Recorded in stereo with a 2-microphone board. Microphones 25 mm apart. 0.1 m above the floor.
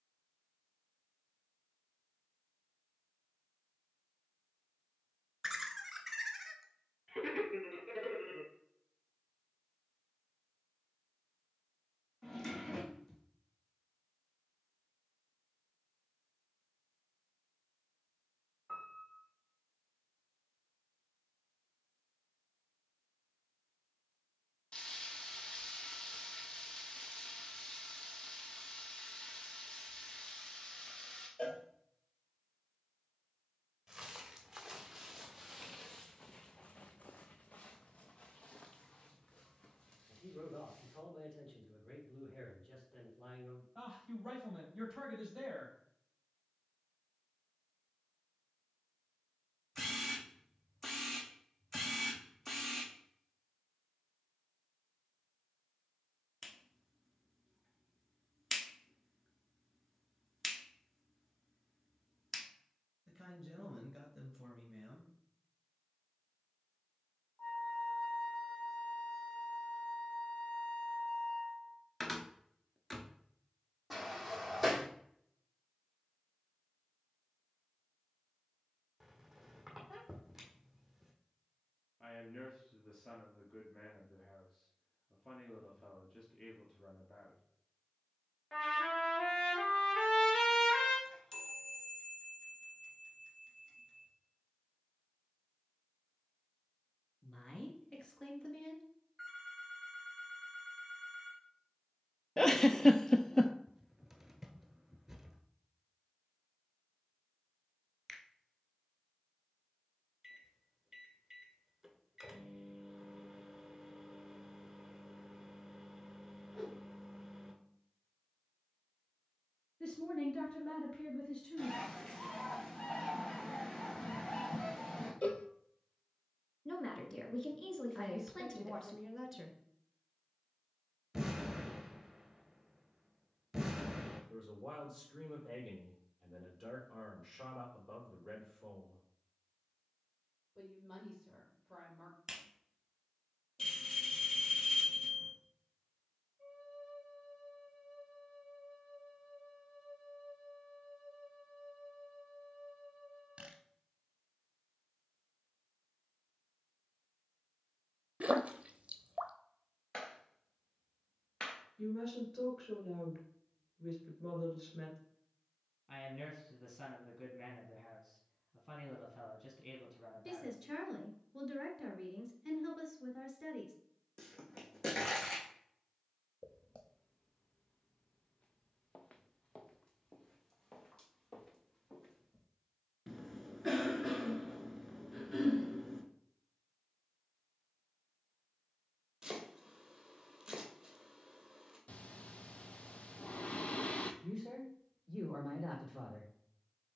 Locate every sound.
5.4 s laughter: 15° right (ahead or behind), 1.1 m; by 8.5 s centre (ahead or behind), 2.5 m
12.2 s a drawer: 20° left (ahead or behind), 2.5 m
18.7 s a piano: centre (ahead or behind), 3 m
24.7 s frying: 40° left (ahead or behind), 1.5 m
31.4 s a cowbell: 55° left (ahead or behind), 1.2 m
33.9 s footsteps: 20° right (ahead or behind), 1.8 m; by 41.0 s 50° left (ahead or behind), 3 m
40.1 s a man speaking: 30° left (ahead or behind), 3.5 m
43.8 s a man speaking: 10° right (ahead or behind), 3.5 m
49.8 s a camera shutter: 15° left (ahead or behind), 1.8 m
56.4 s a clap: 10° left (ahead or behind), 0.9 m
63.1 s a man speaking: 15° right (ahead or behind), 1.7 m
67.4 s a flute: 60° left (ahead or behind), 1.3 m
72.0 s a cupboard door: 10° left (ahead or behind), 0.9 m
73.9 s a sliding door: centre (ahead or behind), 2 m
79.0 s a squeak: 10° right (ahead or behind), 1.7 m
82.0 s a man speaking: 35° left (ahead or behind), 1.9 m
88.5 s a trumpet: 30° left (ahead or behind), 2.5 m
91.0 s a chime: 25° left (ahead or behind), 1.8 m
97.2 s a woman speaking: 40° left (ahead or behind), 1.8 m
99.2 s a phone ringing: 20° left (ahead or behind), 4 m
102.4 s a giggle: 20° left (ahead or behind), 0.5 m
103.7 s a cupboard door: 10° right (ahead or behind), 1.0 m
108.1 s a finger snap: 10° left (ahead or behind), 1.0 m
110.2 s a microwave: 10° right (ahead or behind), 1.1 m
116.5 s a whoosh: 10° left (ahead or behind), 1.0 m
119.8 s a woman speaking: 35° left (ahead or behind), 1.6 m
121.6 s a bird: 55° left (ahead or behind), 3 m
125.2 s a cowbell: 70° left (ahead or behind), 0.5 m
126.7 s a woman speaking: 25° left (ahead or behind), 1.4 m
128.0 s a woman speaking: 10° right (ahead or behind), 1.2 m
131.1 s an explosion: 15° right (ahead or behind), 1.7 m
134.3 s a man speaking: 5° left (ahead or behind), 3.5 m
140.6 s a woman speaking: 5° right (ahead or behind), 3.5 m
142.3 s a clap: 20° right (ahead or behind), 1.2 m
143.6 s a bell: 15° left (ahead or behind), 3 m
146.4 s a flute: 20° right (ahead or behind), 2 m
153.4 s a camera shutter: 50° right (ahead or behind), 0.8 m
158.2 s a splash: 75° right (ahead or behind), 0.6 m
159.9 s a clap: 45° left (ahead or behind), 2 m
161.8 s a woman speaking: 10° left (ahead or behind), 1.9 m
165.9 s a man speaking: 5° left (ahead or behind), 3 m
170.2 s a woman speaking: 10° right (ahead or behind), 1.4 m
174.2 s a pop: 30° left (ahead or behind), 1.8 m
176.4 s footsteps: 40° left (ahead or behind), 1.0 m; by 182.4 s 25° left (ahead or behind), 3 m
183.1 s a cough: centre (ahead or behind), 1.2 m
189.2 s chopping: 25° right (ahead or behind), 1.4 m
191.9 s breathing: 75° left (ahead or behind), 0.6 m
194.2 s a man speaking: 5° left (ahead or behind), 3.5 m